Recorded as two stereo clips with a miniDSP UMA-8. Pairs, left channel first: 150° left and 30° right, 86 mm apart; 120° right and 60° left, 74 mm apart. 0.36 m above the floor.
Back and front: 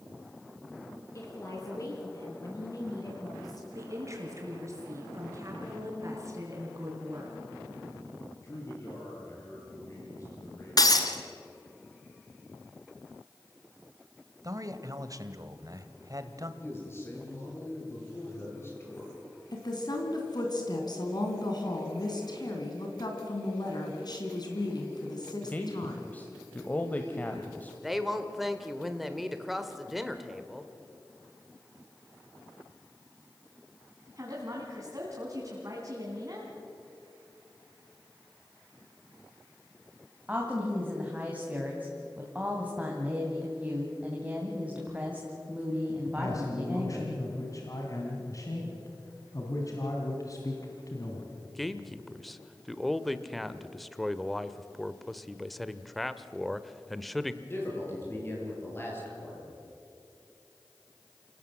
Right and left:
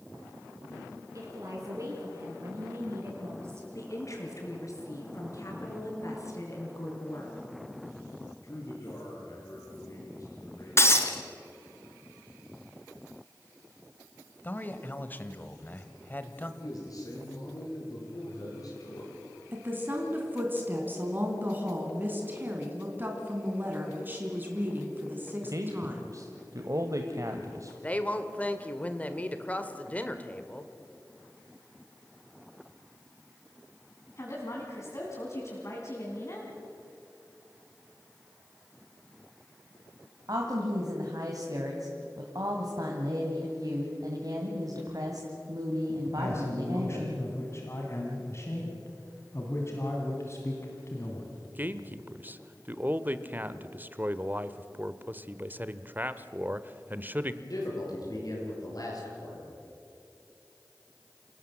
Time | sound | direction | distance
1.1 | a woman speaking | 100° left | 7.5 m
3.8 | a woman speaking | 80° right | 5 m
8.4 | a man speaking | 160° right | 5.5 m
10.8 | breaking glass | 170° right | 2 m
14.4 | a man speaking | 65° right | 1.5 m
16.6 | a man speaking | 150° right | 7 m
19.5 | a woman speaking | 120° left | 3 m
25.4 | a man speaking | 85° left | 1.4 m
27.8 | a woman speaking | 120° right | 1.4 m
34.2 | a woman speaking | 80° right | 3.5 m
40.3 | a woman speaking | 40° left | 3 m
46.0 | a man speaking | 170° right | 2.5 m
51.5 | a man speaking | 65° left | 0.9 m
57.4 | a man speaking | 150° right | 7.5 m